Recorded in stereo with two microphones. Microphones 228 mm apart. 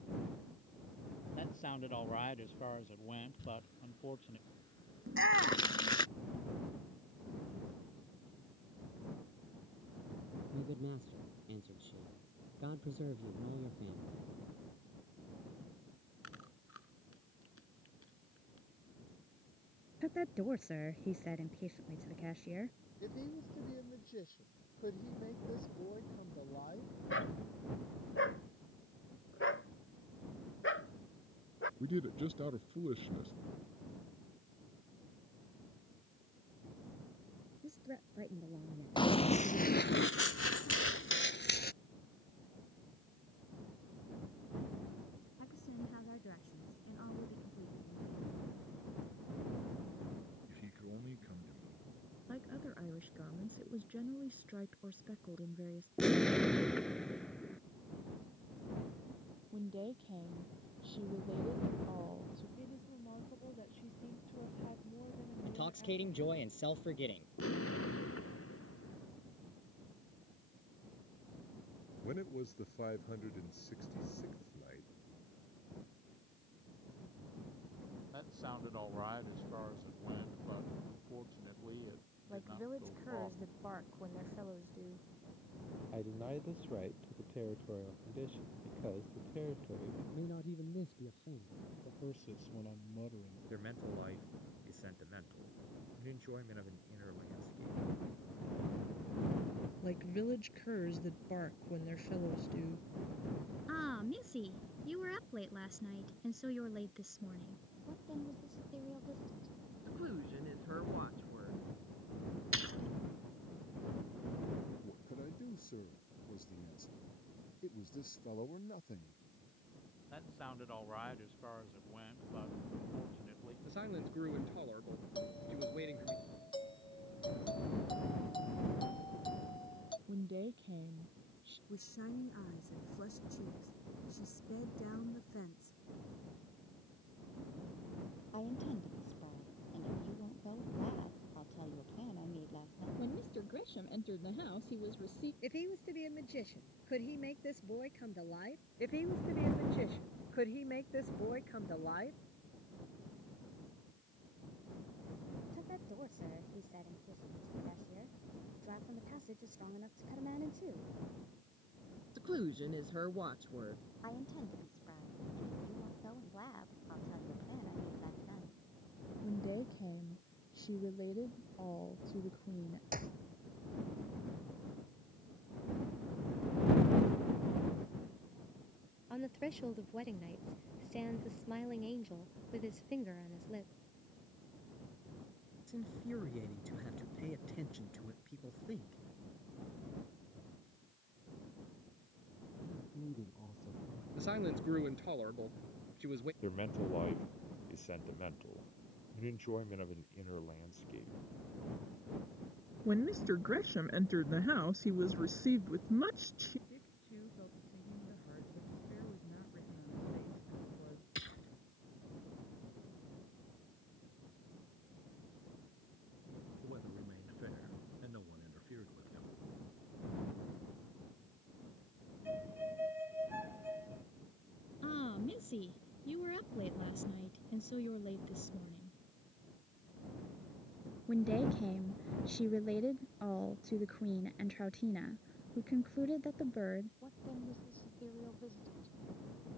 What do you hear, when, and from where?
1.4 s a man speaking: 35° left (ahead or behind); by 4.4 s 30° left (ahead or behind)
3.4 s crumpling: 20° left (ahead or behind)
5.1 s a shout: 60° right (ahead or behind)
10.5 s a man speaking: 55° right (ahead or behind)
16.2 s chewing: 80° left
20.0 s a woman speaking: 5° right (ahead or behind)
23.0 s a woman speaking: 40° left (ahead or behind)
27.1 s a dog barking: 60° left (ahead or behind)
31.8 s a man speaking: 25° right (ahead or behind)
37.6 s a woman speaking: 15° right (ahead or behind)
39.0 s running footsteps: 20° left (ahead or behind); by 41.7 s 45° left (ahead or behind)
45.4 s a woman speaking: 75° left (ahead or behind)
50.5 s a man speaking: 55° right (ahead or behind)
52.3 s a woman speaking: 5° right (ahead or behind)
56.0 s an explosion: centre (ahead or behind)
59.5 s a woman speaking: 20° right (ahead or behind)
62.6 s a woman speaking: 30° left (ahead or behind)
65.5 s a man speaking: 60° left (ahead or behind)
67.4 s an explosion: 80° left
72.0 s a man speaking: 45° left (ahead or behind)
78.1 s a man speaking: 20° right (ahead or behind)
82.3 s a woman speaking: 10° right (ahead or behind)
85.9 s a man speaking: 5° right (ahead or behind)
90.1 s a man speaking: 50° left (ahead or behind)
92.0 s a man speaking: 30° left (ahead or behind)
93.5 s a man speaking: 60° right (ahead or behind)
99.8 s a woman speaking: 45° left (ahead or behind)
103.7 s a woman speaking: centre (ahead or behind)
107.9 s a woman speaking: centre (ahead or behind)
109.8 s a woman speaking: 80° right
112.5 s a splash: 70° right (ahead or behind)
114.8 s a man speaking: 40° left (ahead or behind)
120.1 s a man speaking: 5° left (ahead or behind)
123.7 s a man speaking: 55° right (ahead or behind)
125.2 s a doorbell: 20° left (ahead or behind)
130.1 s a woman speaking: 55° right (ahead or behind)
131.7 s a woman speaking: 70° left (ahead or behind)
138.3 s a woman speaking: 30° left (ahead or behind)
143.0 s a woman speaking: 50° left (ahead or behind)
145.4 s a woman speaking: 50° left (ahead or behind)
148.8 s a woman speaking: 50° left (ahead or behind)
155.5 s a woman speaking: 35° right (ahead or behind)
162.2 s a woman speaking: 20° right (ahead or behind)
164.0 s a woman speaking: 15° left (ahead or behind)
169.2 s a woman speaking: 15° left (ahead or behind)
172.9 s a clap: 35° right (ahead or behind)
179.1 s a woman speaking: centre (ahead or behind)
185.7 s a man speaking: centre (ahead or behind)
192.6 s a woman speaking: 15° left (ahead or behind)
194.2 s a man speaking: 50° right (ahead or behind)
196.4 s a man speaking: 30° left (ahead or behind)
202.8 s a woman speaking: 15° right (ahead or behind)
206.7 s a woman speaking: 60° left (ahead or behind)
211.2 s a splash: 60° left (ahead or behind)
216.6 s a man speaking: 80° right
222.2 s a violin: 10° right (ahead or behind)
224.8 s a woman speaking: 30° left (ahead or behind)
231.1 s a woman speaking: centre (ahead or behind)
237.0 s a woman speaking: 5° left (ahead or behind)